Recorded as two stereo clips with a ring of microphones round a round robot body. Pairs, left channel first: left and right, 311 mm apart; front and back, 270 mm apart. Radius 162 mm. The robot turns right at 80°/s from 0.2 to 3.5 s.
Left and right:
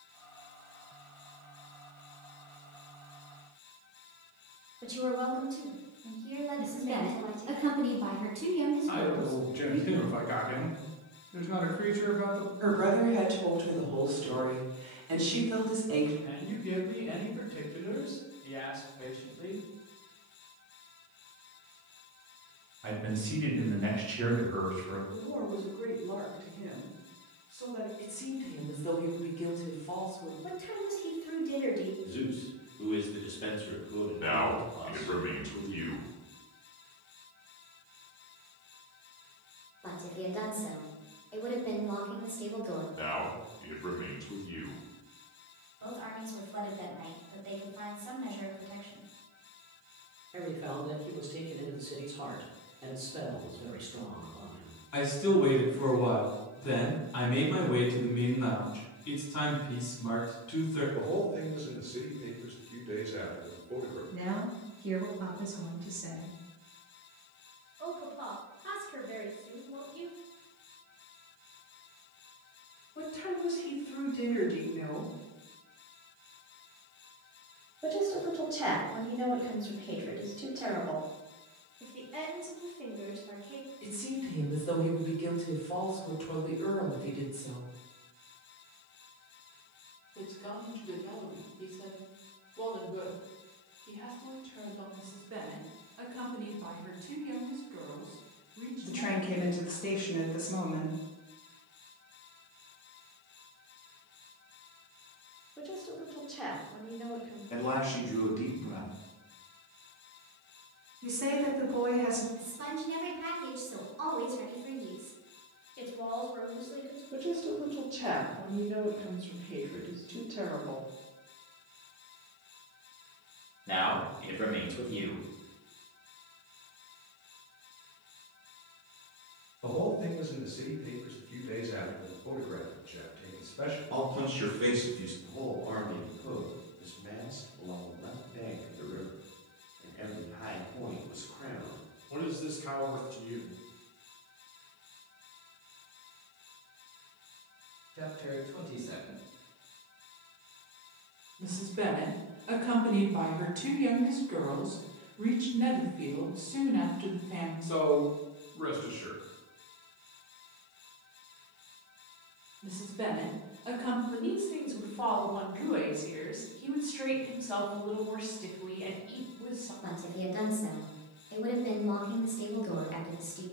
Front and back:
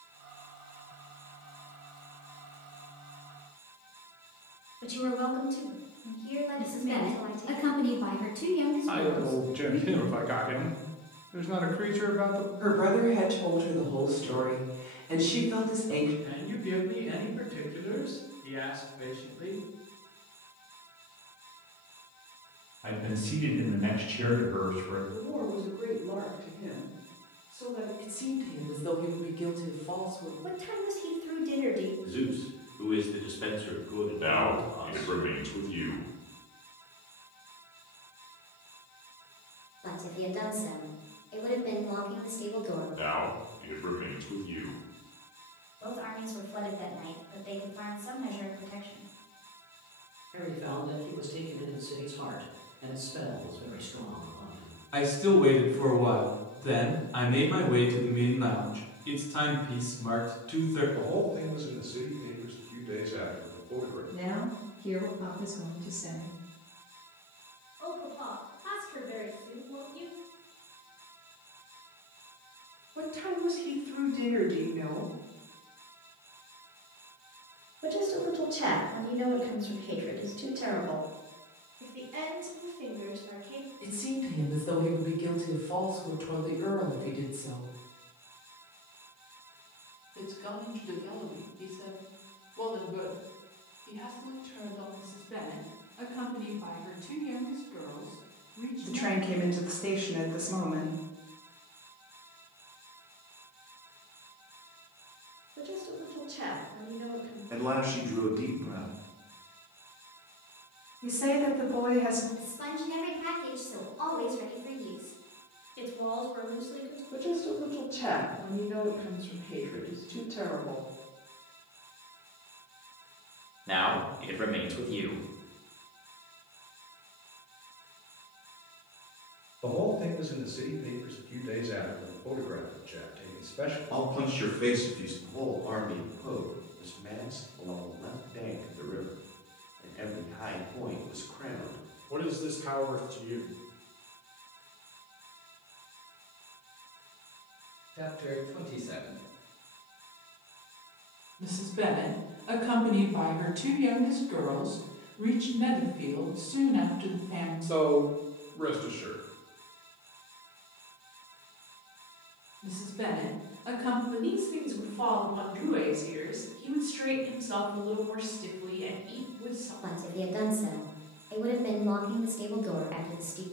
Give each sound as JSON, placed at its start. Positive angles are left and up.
{"t": 4.8, "sound": "a woman speaking", "azimuth_deg": -20, "distance_m": 1.0}
{"t": 6.6, "sound": "a woman speaking", "azimuth_deg": -45, "distance_m": 0.8}
{"t": 8.9, "sound": "a man speaking", "azimuth_deg": 95, "distance_m": 0.7}
{"t": 12.6, "sound": "a woman speaking", "azimuth_deg": -110, "distance_m": 1.5}
{"t": 16.2, "sound": "a man speaking", "azimuth_deg": 0, "distance_m": 1.2}
{"t": 22.8, "sound": "a man speaking", "azimuth_deg": -120, "distance_m": 1.2}
{"t": 25.1, "sound": "a woman speaking", "azimuth_deg": -90, "distance_m": 1.2}
{"t": 28.0, "sound": "a woman speaking", "azimuth_deg": 45, "distance_m": 0.9}
{"t": 30.4, "sound": "a woman speaking", "azimuth_deg": 135, "distance_m": 1.0}
{"t": 32.0, "sound": "a man speaking", "azimuth_deg": 75, "distance_m": 1.0}
{"t": 34.2, "sound": "a man speaking", "azimuth_deg": 60, "distance_m": 1.0}
{"t": 39.8, "sound": "a woman speaking", "azimuth_deg": 10, "distance_m": 1.1}
{"t": 42.9, "sound": "a man speaking", "azimuth_deg": 35, "distance_m": 0.7}
{"t": 45.8, "sound": "a woman speaking", "azimuth_deg": -85, "distance_m": 1.9}
{"t": 50.3, "sound": "a man speaking", "azimuth_deg": -155, "distance_m": 0.8}
{"t": 54.9, "sound": "a man speaking", "azimuth_deg": 80, "distance_m": 1.8}
{"t": 60.9, "sound": "a man speaking", "azimuth_deg": -135, "distance_m": 1.0}
{"t": 64.1, "sound": "a woman speaking", "azimuth_deg": -60, "distance_m": 1.0}
{"t": 67.8, "sound": "a woman speaking", "azimuth_deg": -60, "distance_m": 1.4}
{"t": 73.0, "sound": "a woman speaking", "azimuth_deg": 135, "distance_m": 1.7}
{"t": 77.8, "sound": "a woman speaking", "azimuth_deg": -175, "distance_m": 1.2}
{"t": 81.8, "sound": "a woman speaking", "azimuth_deg": -175, "distance_m": 0.8}
{"t": 83.8, "sound": "a woman speaking", "azimuth_deg": 45, "distance_m": 1.2}
{"t": 90.2, "sound": "a woman speaking", "azimuth_deg": 30, "distance_m": 1.1}
{"t": 94.9, "sound": "a woman speaking", "azimuth_deg": -95, "distance_m": 1.0}
{"t": 98.8, "sound": "a woman speaking", "azimuth_deg": 100, "distance_m": 0.7}
{"t": 105.6, "sound": "a woman speaking", "azimuth_deg": 180, "distance_m": 0.8}
{"t": 107.5, "sound": "a man speaking", "azimuth_deg": 115, "distance_m": 0.9}
{"t": 111.0, "sound": "a woman speaking", "azimuth_deg": -75, "distance_m": 1.5}
{"t": 112.4, "sound": "a woman speaking", "azimuth_deg": -50, "distance_m": 1.5}
{"t": 115.8, "sound": "a woman speaking", "azimuth_deg": 40, "distance_m": 1.0}
{"t": 117.1, "sound": "a woman speaking", "azimuth_deg": -65, "distance_m": 1.3}
{"t": 123.7, "sound": "a man speaking", "azimuth_deg": 95, "distance_m": 0.8}
{"t": 129.6, "sound": "a man speaking", "azimuth_deg": 95, "distance_m": 1.6}
{"t": 133.9, "sound": "a man speaking", "azimuth_deg": -80, "distance_m": 1.2}
{"t": 135.2, "sound": "a man speaking", "azimuth_deg": 85, "distance_m": 1.1}
{"t": 142.1, "sound": "a man speaking", "azimuth_deg": 100, "distance_m": 1.4}
{"t": 147.9, "sound": "a man speaking", "azimuth_deg": -85, "distance_m": 1.9}
{"t": 151.4, "sound": "a woman speaking", "azimuth_deg": -135, "distance_m": 1.0}
{"t": 157.6, "sound": "a man speaking", "azimuth_deg": 105, "distance_m": 1.5}
{"t": 162.6, "sound": "a woman speaking", "azimuth_deg": -135, "distance_m": 1.0}
{"t": 164.1, "sound": "a woman speaking", "azimuth_deg": 175, "distance_m": 1.1}
{"t": 169.8, "sound": "a woman speaking", "azimuth_deg": 105, "distance_m": 1.0}